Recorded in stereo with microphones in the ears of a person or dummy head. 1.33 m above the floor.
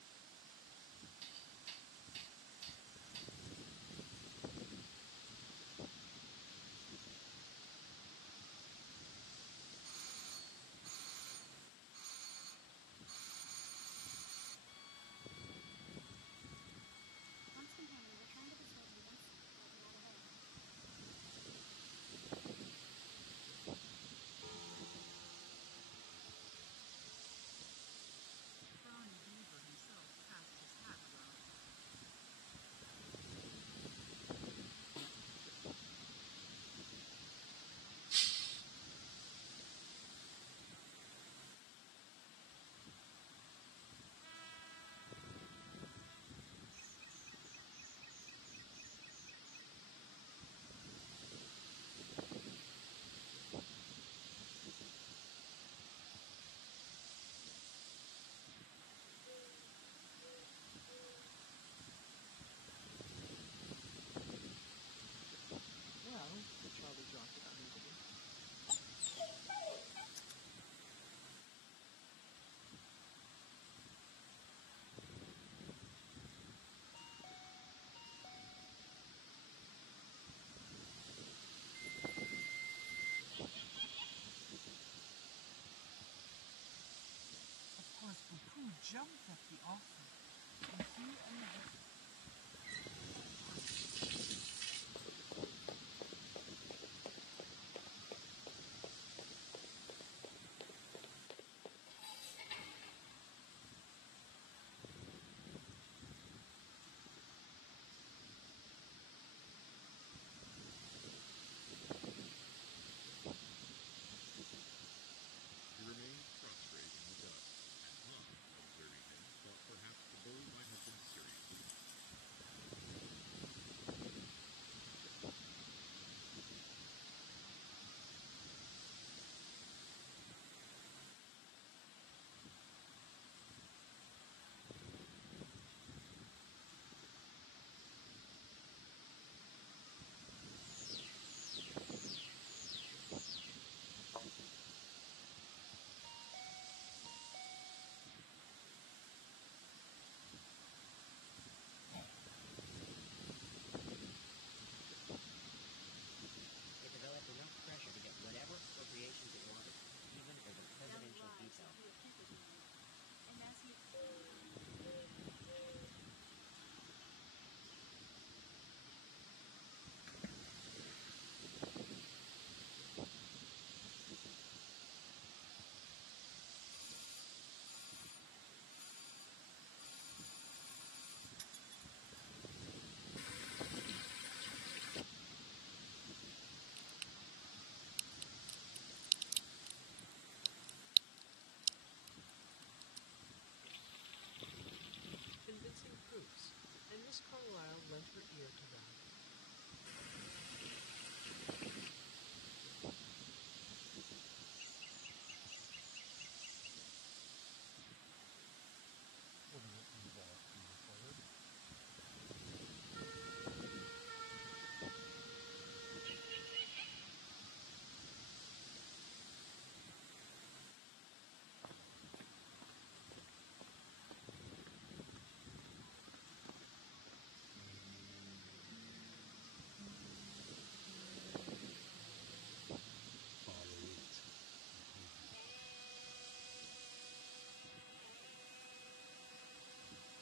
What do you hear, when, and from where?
1.2 s hammering: 35° right (ahead or behind)
9.8 s a doorbell: 60° right (ahead or behind)
14.7 s a violin: 70° left (ahead or behind)
17.6 s a woman speaking: 85° right
24.4 s a piano: 65° left (ahead or behind)
28.8 s a woman speaking: 60° right (ahead or behind)
31.4 s a phone buzzing: 65° left (ahead or behind)
35.0 s a snare drum: 25° left (ahead or behind)
38.1 s breaking glass: 55° right (ahead or behind)
44.1 s a trumpet: 65° right (ahead or behind)
46.7 s laughter: 30° right (ahead or behind)
59.3 s a bird: 55° left (ahead or behind)
66.0 s a woman speaking: 30° left (ahead or behind)
68.7 s a dog barking: 40° left (ahead or behind)
70.2 s a finger snap: 65° left (ahead or behind)
76.9 s a chime: 35° left (ahead or behind)
81.8 s a flute: 45° right (ahead or behind)
83.3 s laughter: 25° right (ahead or behind)
87.8 s a woman speaking: 70° right (ahead or behind)
90.6 s a splash: 35° right (ahead or behind)
92.6 s a running tap: 85° right
95.0 s running footsteps: 55° left (ahead or behind); by 101.8 s 35° left (ahead or behind)
101.9 s dishes clattering: 50° left (ahead or behind)
115.8 s a man speaking: 55° left (ahead or behind)
120.6 s a rattle: 40° left (ahead or behind)
140.6 s an alarm: 75° left (ahead or behind)
144.2 s a thud: 25° left (ahead or behind)
146.0 s a chime: 65° right (ahead or behind)
151.8 s a whoosh: 50° left (ahead or behind)
156.8 s a man speaking: 45° left (ahead or behind)
160.9 s a woman speaking: 80° left
163.9 s a bird: 30° left (ahead or behind)
170.1 s a splash: 50° left (ahead or behind)
176.7 s a doorbell: 35° left (ahead or behind)
181.4 s breaking glass: 85° right
183.2 s a running tap: 55° left (ahead or behind)
186.8 s a crack: 45° right (ahead or behind)
193.6 s a running tap: 30° left (ahead or behind)
195.5 s a woman speaking: 75° left (ahead or behind)
199.9 s a running tap: 40° left (ahead or behind)
204.5 s laughter: 35° left (ahead or behind)
209.5 s a man speaking: 30° right (ahead or behind)
212.9 s a flute: 55° right (ahead or behind)
216.0 s laughter: 55° right (ahead or behind)
221.6 s footsteps: 70° right (ahead or behind); by 227.2 s 75° right (ahead or behind)
227.6 s a guitar: 25° right (ahead or behind)
233.5 s a man speaking: 85° right
235.3 s singing: 60° left (ahead or behind)